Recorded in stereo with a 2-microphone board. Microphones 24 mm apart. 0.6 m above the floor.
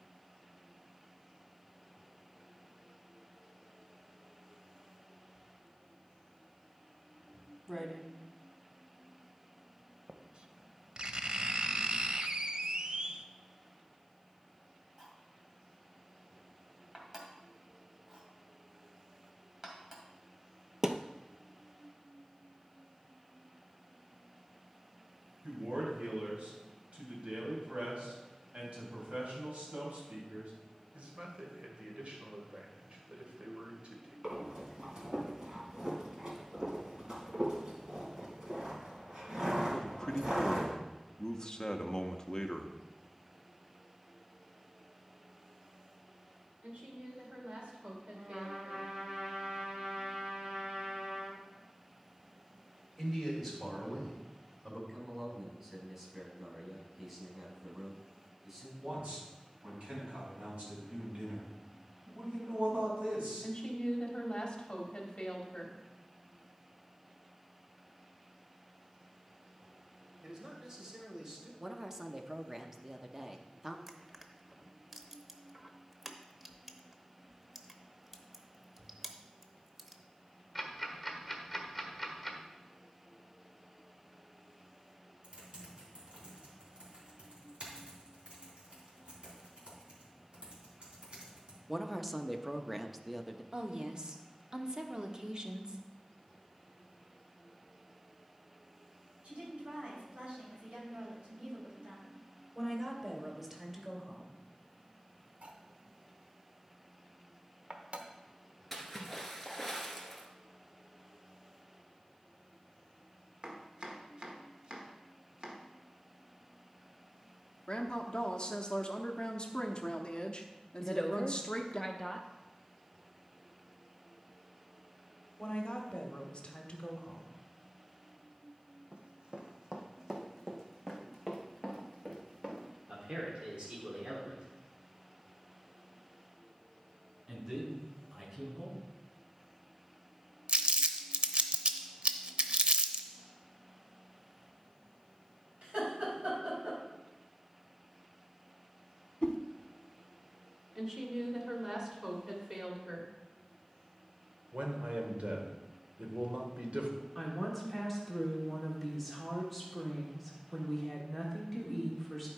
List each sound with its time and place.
5.3 s writing: centre (ahead or behind), 1.1 m
10.1 s writing: 40° right (ahead or behind), 0.6 m
15.0 s cutlery clinking: 20° right (ahead or behind), 2 m
20.8 s a thud: 25° right (ahead or behind), 0.6 m
25.4 s a man speaking: 70° right (ahead or behind), 3.5 m
30.9 s a man speaking: 60° right (ahead or behind), 2 m
34.2 s breathing: 35° right (ahead or behind), 3 m
39.7 s a man speaking: 25° left (ahead or behind), 0.7 m
46.6 s a woman speaking: 65° right (ahead or behind), 2.5 m
48.1 s a trumpet: 55° right (ahead or behind), 3.5 m
53.0 s a man speaking: 5° right (ahead or behind), 3 m
54.9 s a man speaking: 20° right (ahead or behind), 4.5 m
58.8 s a man speaking: 65° right (ahead or behind), 4.5 m
63.4 s a woman speaking: 35° left (ahead or behind), 1.8 m
70.2 s a man speaking: 25° right (ahead or behind), 2 m
71.6 s a woman speaking: 20° right (ahead or behind), 0.7 m
73.9 s crushing: 10° right (ahead or behind), 0.8 m
80.5 s ticking: 5° right (ahead or behind), 1.4 m
85.2 s typing on a keyboard: 50° right (ahead or behind), 3.5 m
91.7 s a woman speaking: 5° right (ahead or behind), 0.6 m
93.5 s a woman speaking: 35° right (ahead or behind), 0.9 m
99.2 s a woman speaking: 60° right (ahead or behind), 3.5 m
102.5 s a woman speaking: 15° right (ahead or behind), 2 m
105.4 s cutlery clinking: 65° right (ahead or behind), 1.0 m
108.7 s a splash: centre (ahead or behind), 1.8 m
113.4 s chopping: 45° right (ahead or behind), 1.3 m
117.7 s a woman speaking: 40° left (ahead or behind), 0.7 m
120.8 s a woman speaking: 10° left (ahead or behind), 0.6 m
125.4 s a woman speaking: 50° left (ahead or behind), 1.2 m
128.9 s running footsteps: 50° right (ahead or behind), 1.2 m; by 132.7 s 5° right (ahead or behind), 3 m
132.9 s a man speaking: 60° right (ahead or behind), 1.6 m
137.3 s a man speaking: 30° right (ahead or behind), 4.5 m
140.5 s crumpling: 50° right (ahead or behind), 0.6 m
145.6 s laughter: 65° right (ahead or behind), 4.5 m
149.2 s a whoosh: 50° left (ahead or behind), 0.7 m
150.8 s a woman speaking: 25° right (ahead or behind), 1.9 m
154.5 s a man speaking: 70° right (ahead or behind), 1.6 m
157.2 s a woman speaking: centre (ahead or behind), 1.4 m